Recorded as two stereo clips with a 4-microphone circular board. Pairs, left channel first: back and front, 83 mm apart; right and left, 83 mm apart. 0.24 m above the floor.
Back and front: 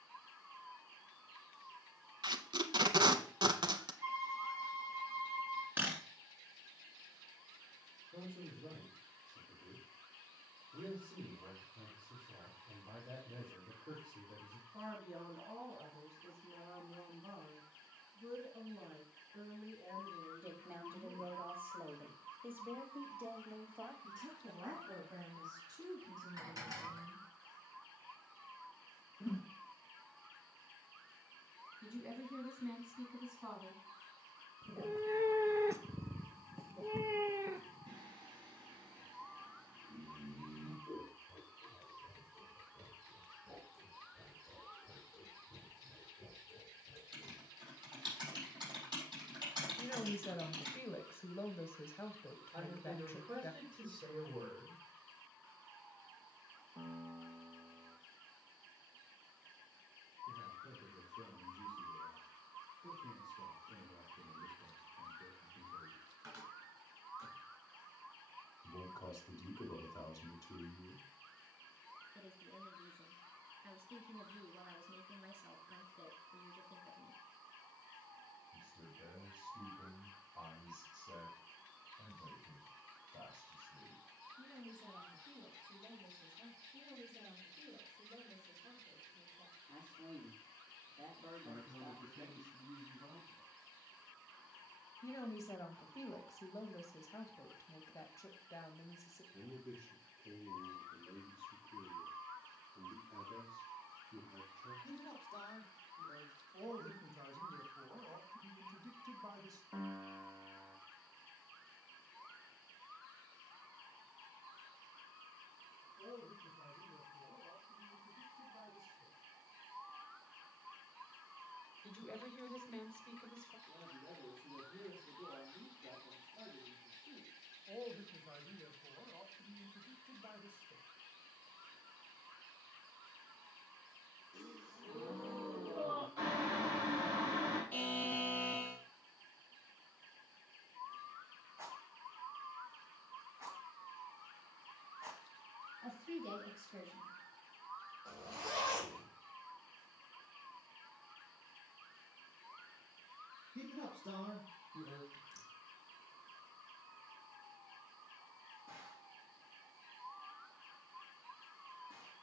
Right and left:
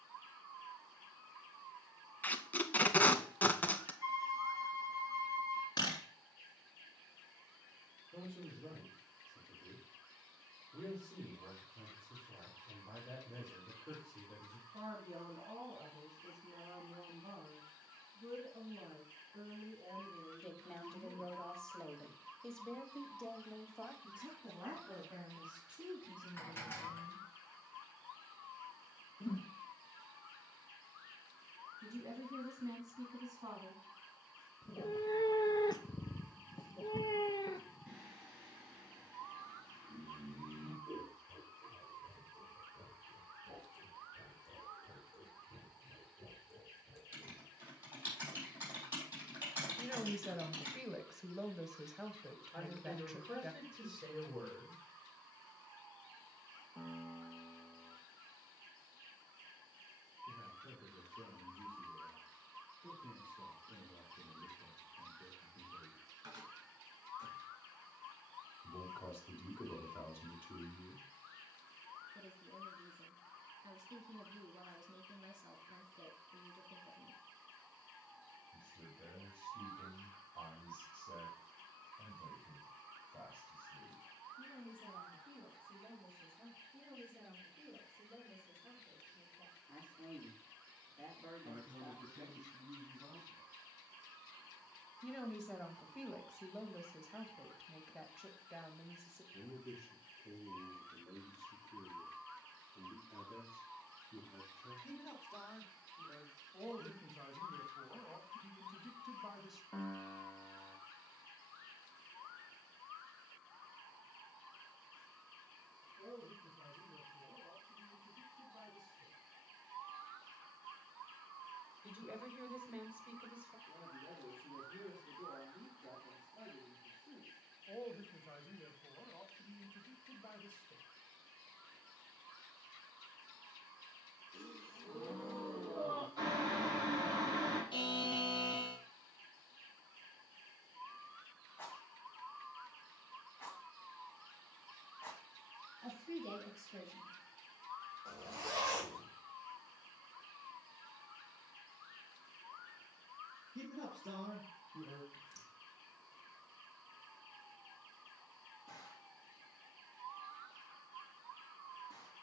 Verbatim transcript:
Johnson is right, said the Duke. We have seen what the Countess's heart, and by that measure the courtesy that is far beyond all others, does Madame Lombard. Good alike, early and late. Dick mounted and rode off slowly, his bare feet dangling far. He took the Latler Baroness, too, continued Elizabeth. Did you ever hear this man speak of his father? You know, he said Uncle Felix, who loaned us his houseboat to I make that trip. I have been requested to say a word. You have perfectly firm and juicy hair. You can't stop interrupting in this kind of important debate. Won't cost the Duke about a thousand or two a year. That is the only reason. I was thinking of you while I was making myself unfit for you to think of me. Mister Bear stooping, eyes set, and vacant, fast asleep. You know he said Uncle Felix, who loaned us his house. You know he said Uncle Felix, who loaned us his houseboat to make that. I swing. That bird don't stop straight. You know he said Uncle Felix, who loaned us his houseboat to make that trip down the Mississippi. Then a bishop came in with the Lady Superior, and the abbess who had just... Keep it up, Star, he urged. All hypnotizing, therefore, ought to be interdicted by this... All hypnotizing, therefore, ought to be interdicted by the state. Did you ever hear this man speak of his father? One never, who had nearest the door, leaped up and started in pursuit. All hypnotizing, therefore, ought to be interdicted by the state. A three-day excursion. Keep it up, Star, he urged.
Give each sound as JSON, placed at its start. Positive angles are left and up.
{"t": 2.2, "sound": "tape being pulled", "azimuth_deg": -25, "distance_m": 0.5}
{"t": 4.0, "sound": "a violin", "azimuth_deg": 40, "distance_m": 5.5}
{"t": 5.8, "sound": "a camera shutter", "azimuth_deg": -65, "distance_m": 2.0}
{"t": 8.1, "sound": "a man speaking", "azimuth_deg": 10, "distance_m": 3.5}
{"t": 14.7, "sound": "a woman speaking", "azimuth_deg": 55, "distance_m": 2.5}
{"t": 20.4, "sound": "a woman speaking", "azimuth_deg": -25, "distance_m": 1.3}
{"t": 24.0, "sound": "a woman speaking", "azimuth_deg": 15, "distance_m": 2.0}
{"t": 26.4, "sound": "dishes clattering", "azimuth_deg": -35, "distance_m": 1.9}
{"t": 29.2, "sound": "a whoosh", "azimuth_deg": -95, "distance_m": 0.8}
{"t": 31.8, "sound": "a woman speaking", "azimuth_deg": 75, "distance_m": 1.7}
{"t": 34.6, "sound": "a cat meowing", "azimuth_deg": -55, "distance_m": 0.6}
{"t": 37.9, "sound": "singing", "azimuth_deg": 10, "distance_m": 4.0}
{"t": 40.9, "sound": "scissors", "azimuth_deg": 55, "distance_m": 2.0}
{"t": 47.1, "sound": "writing", "azimuth_deg": 30, "distance_m": 6.0}
{"t": 49.8, "sound": "a woman speaking", "azimuth_deg": 170, "distance_m": 1.1}
{"t": 52.5, "sound": "a man speaking", "azimuth_deg": 10, "distance_m": 4.0}
{"t": 56.8, "sound": "a piano", "azimuth_deg": -5, "distance_m": 2.0}
{"t": 60.3, "sound": "a man speaking", "azimuth_deg": 25, "distance_m": 3.5}
{"t": 66.2, "sound": "a cupboard door", "azimuth_deg": 45, "distance_m": 3.0}
{"t": 68.6, "sound": "a man speaking", "azimuth_deg": -145, "distance_m": 1.4}
{"t": 72.2, "sound": "a woman speaking", "azimuth_deg": 60, "distance_m": 2.5}
{"t": 78.5, "sound": "a man speaking", "azimuth_deg": 30, "distance_m": 6.0}
{"t": 84.4, "sound": "a woman speaking", "azimuth_deg": 20, "distance_m": 5.0}
{"t": 86.7, "sound": "a woman speaking", "azimuth_deg": 30, "distance_m": 4.0}
{"t": 89.7, "sound": "a man speaking", "azimuth_deg": 20, "distance_m": 4.0}
{"t": 91.4, "sound": "a man speaking", "azimuth_deg": 50, "distance_m": 3.5}
{"t": 95.0, "sound": "a woman speaking", "azimuth_deg": -170, "distance_m": 1.3}
{"t": 99.3, "sound": "a man speaking", "azimuth_deg": 40, "distance_m": 5.0}
{"t": 104.8, "sound": "a man speaking", "azimuth_deg": -145, "distance_m": 1.3}
{"t": 106.5, "sound": "a man speaking", "azimuth_deg": 5, "distance_m": 1.5}
{"t": 109.7, "sound": "a piano", "azimuth_deg": -35, "distance_m": 1.3}
{"t": 116.0, "sound": "a man speaking", "azimuth_deg": 50, "distance_m": 3.5}
{"t": 121.8, "sound": "a woman speaking", "azimuth_deg": 130, "distance_m": 1.1}
{"t": 123.7, "sound": "a man speaking", "azimuth_deg": 25, "distance_m": 4.0}
{"t": 127.7, "sound": "a man speaking", "azimuth_deg": -50, "distance_m": 1.3}
{"t": 134.3, "sound": "a gasp", "azimuth_deg": 25, "distance_m": 4.5}
{"t": 136.2, "sound": "boiling", "azimuth_deg": 45, "distance_m": 4.0}
{"t": 137.7, "sound": "a buzzer", "azimuth_deg": -110, "distance_m": 1.1}
{"t": 141.6, "sound": "a rattle", "azimuth_deg": -40, "distance_m": 1.5}
{"t": 145.8, "sound": "a woman speaking", "azimuth_deg": 40, "distance_m": 5.0}
{"t": 148.1, "sound": "a zipper", "azimuth_deg": 40, "distance_m": 4.0}
{"t": 153.6, "sound": "a man speaking", "azimuth_deg": 55, "distance_m": 4.0}
{"t": 155.1, "sound": "dripping", "azimuth_deg": -45, "distance_m": 1.8}
{"t": 158.7, "sound": "a gunshot", "azimuth_deg": -55, "distance_m": 2.5}